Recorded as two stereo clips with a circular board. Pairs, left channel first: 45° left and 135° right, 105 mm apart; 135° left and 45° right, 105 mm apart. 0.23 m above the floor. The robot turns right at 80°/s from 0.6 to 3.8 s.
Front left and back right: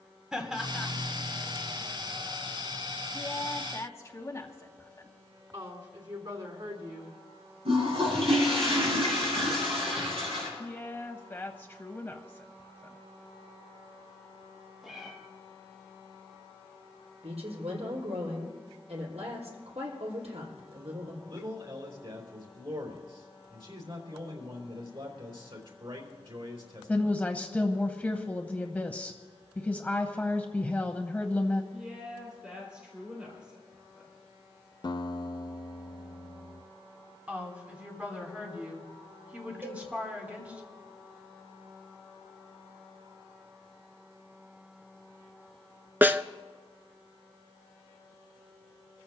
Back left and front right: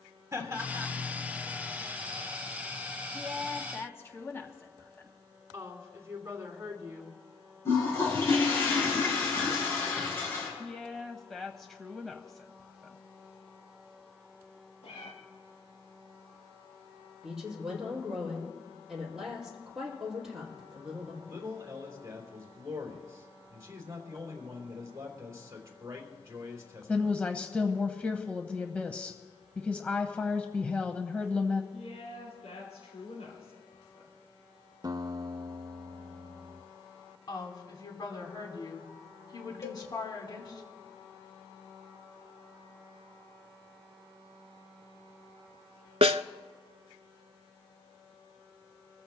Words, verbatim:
Yeah, that's true enough, said Puffin. Um, if your brother heard you. Yes, that's true enough, said Puffin. Beaches went on growing, and at last quite overtopped the Little L. Little Ella's death was glorious, and she is not the only one that has left us such bright, joyous testimony. Then was I still more fearful of the abyss, because I fires beheld and heard lament. Yes, that's true enough, said Puffin. Of, if your brother heard you, he would conspire against you.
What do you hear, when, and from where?
0.3 s laughter: 60° right, 1.8 m; by 0.9 s 35° right, 1.8 m
3.1 s a woman speaking: 30° left, 1.7 m; by 5.1 s 85° left, 1.7 m
5.5 s a woman speaking: 105° right, 3 m
7.7 s a toilet flushing: 160° right, 7.5 m
10.6 s a woman speaking: 50° left, 0.9 m
14.8 s a cat meowing: 135° left, 3 m
17.2 s a woman speaking: 130° right, 5.5 m
21.3 s a man speaking: 105° right, 4 m
26.9 s a woman speaking: 85° left, 1.0 m
31.7 s a woman speaking: 145° left, 5 m
34.8 s a guitar: 5° left, 0.6 m
37.3 s a woman speaking: 155° left, 2 m
39.6 s a cowbell: 175° left, 1.6 m
46.0 s a snare drum: 65° right, 0.5 m